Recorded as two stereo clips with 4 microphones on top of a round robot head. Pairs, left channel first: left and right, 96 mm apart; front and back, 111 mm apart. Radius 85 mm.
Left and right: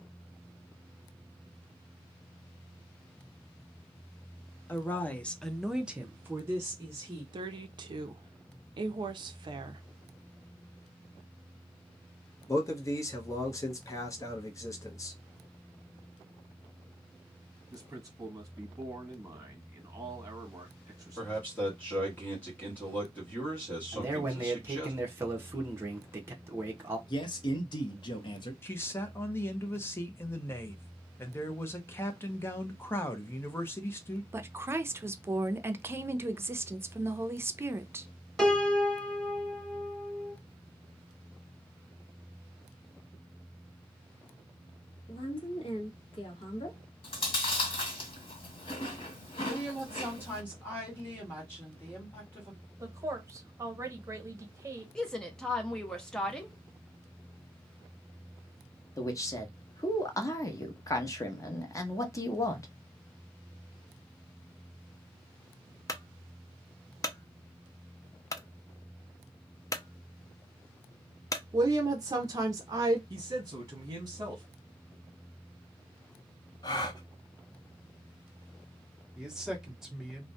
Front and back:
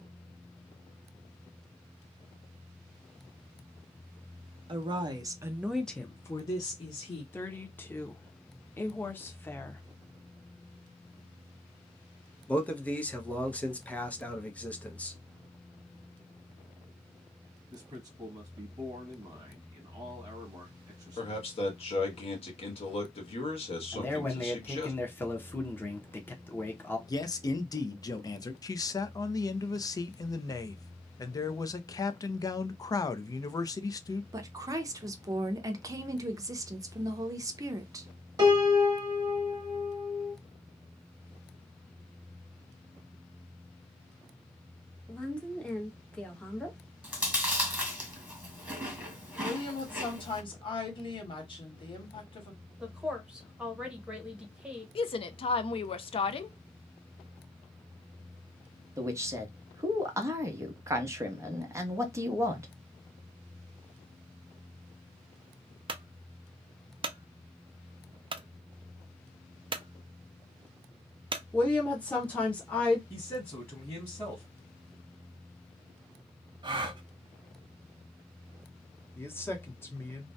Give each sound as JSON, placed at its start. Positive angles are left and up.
{"t": 4.7, "sound": "a woman speaking", "azimuth_deg": 155, "distance_m": 0.9}
{"t": 7.3, "sound": "a woman speaking", "azimuth_deg": -70, "distance_m": 0.5}
{"t": 12.5, "sound": "a man speaking", "azimuth_deg": 70, "distance_m": 0.7}
{"t": 17.7, "sound": "a man speaking", "azimuth_deg": -140, "distance_m": 0.9}
{"t": 21.2, "sound": "a man speaking", "azimuth_deg": 15, "distance_m": 1.2}
{"t": 23.9, "sound": "a man speaking", "azimuth_deg": -55, "distance_m": 0.7}
{"t": 27.1, "sound": "a man speaking", "azimuth_deg": 50, "distance_m": 0.7}
{"t": 28.6, "sound": "a man speaking", "azimuth_deg": 35, "distance_m": 0.5}
{"t": 34.3, "sound": "a woman speaking", "azimuth_deg": -140, "distance_m": 0.5}
{"t": 38.4, "sound": "a piano", "azimuth_deg": 170, "distance_m": 0.7}
{"t": 45.1, "sound": "a woman speaking", "azimuth_deg": 80, "distance_m": 1.1}
{"t": 47.0, "sound": "chewing", "azimuth_deg": 105, "distance_m": 1.4}
{"t": 49.4, "sound": "a woman speaking", "azimuth_deg": 20, "distance_m": 1.5}
{"t": 52.8, "sound": "a woman speaking", "azimuth_deg": -105, "distance_m": 0.8}
{"t": 55.0, "sound": "a woman speaking", "azimuth_deg": 10, "distance_m": 0.5}
{"t": 59.0, "sound": "a man speaking", "azimuth_deg": 125, "distance_m": 0.9}
{"t": 65.9, "sound": "a clunk", "azimuth_deg": 140, "distance_m": 0.5}
{"t": 71.5, "sound": "a woman speaking", "azimuth_deg": -70, "distance_m": 0.6}
{"t": 73.1, "sound": "a man speaking", "azimuth_deg": -65, "distance_m": 1.2}
{"t": 76.6, "sound": "a gasp", "azimuth_deg": 135, "distance_m": 0.6}
{"t": 79.2, "sound": "a man speaking", "azimuth_deg": -15, "distance_m": 0.9}